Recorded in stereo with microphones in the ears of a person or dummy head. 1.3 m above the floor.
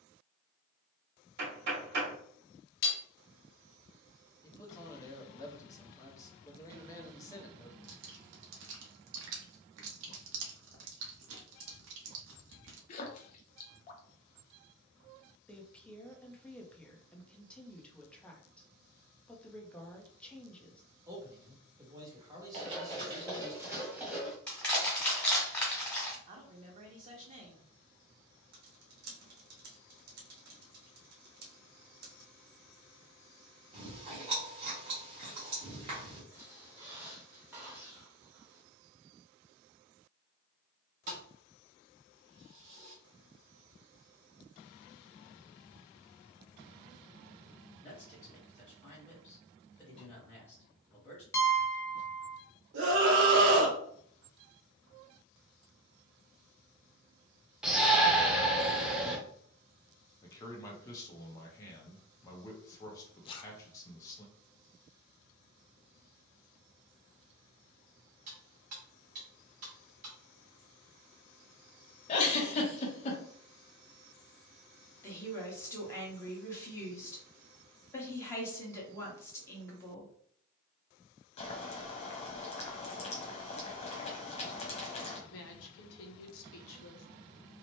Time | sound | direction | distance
1.4 | knocking | 60° right (ahead or behind) | 0.9 m
2.8 | hammering | 55° left (ahead or behind) | 0.7 m
4.4 | a man speaking | 20° left (ahead or behind) | 0.8 m
7.8 | dripping | 85° right | 0.7 m
12.9 | a splash | 45° left (ahead or behind) | 0.6 m
15.5 | a woman speaking | 10° left (ahead or behind) | 0.7 m
21.1 | a man speaking | 20° right (ahead or behind) | 0.9 m
22.5 | running footsteps | 35° right (ahead or behind) | 1.6 m
24.5 | crushing | 10° left (ahead or behind) | 1.8 m
26.3 | a man speaking | 40° right (ahead or behind) | 0.7 m
28.5 | typing on a keyboard | 50° right (ahead or behind) | 0.6 m
33.7 | chewing | 20° right (ahead or behind) | 1.0 m
36.3 | a squeak | 10° right (ahead or behind) | 1.1 m
41.1 | a thud | 55° right (ahead or behind) | 1.0 m
47.8 | a man speaking | 10° left (ahead or behind) | 1.2 m
51.3 | a piano | 15° left (ahead or behind) | 0.7 m
52.7 | a scream | 75° right (ahead or behind) | 0.7 m
57.6 | a shout | 5° right (ahead or behind) | 0.9 m
60.2 | a man speaking | 20° left (ahead or behind) | 0.6 m
63.2 | a zipper | 30° left (ahead or behind) | 0.5 m
68.3 | cutlery clinking | 50° right (ahead or behind) | 1.0 m
72.1 | a giggle | 40° left (ahead or behind) | 0.8 m
75.0 | a woman speaking | 15° left (ahead or behind) | 1.0 m
81.4 | boiling | 35° left (ahead or behind) | 0.6 m
85.3 | a woman speaking | 80° left | 0.7 m